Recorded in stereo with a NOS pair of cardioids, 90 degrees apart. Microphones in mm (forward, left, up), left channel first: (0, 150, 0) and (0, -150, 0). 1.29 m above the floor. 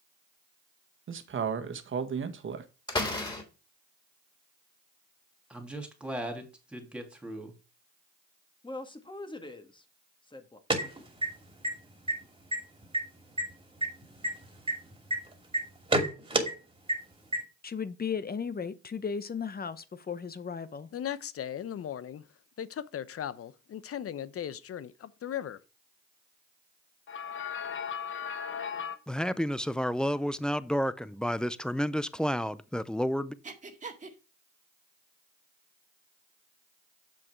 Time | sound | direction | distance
1.1 | a man speaking | 45° right | 1.5 m
2.9 | a door slam | 15° left | 3 m
5.5 | a man speaking | 5° right | 3 m
8.6 | a woman speaking | 15° left | 1.6 m
10.7 | an alarm | 20° right | 2.5 m
17.6 | a woman speaking | 30° left | 0.9 m
20.9 | a man speaking | 55° left | 0.8 m
27.1 | a bell | 45° left | 0.9 m
29.1 | a man speaking | 5° left | 0.5 m
33.4 | breathing | 25° right | 1.7 m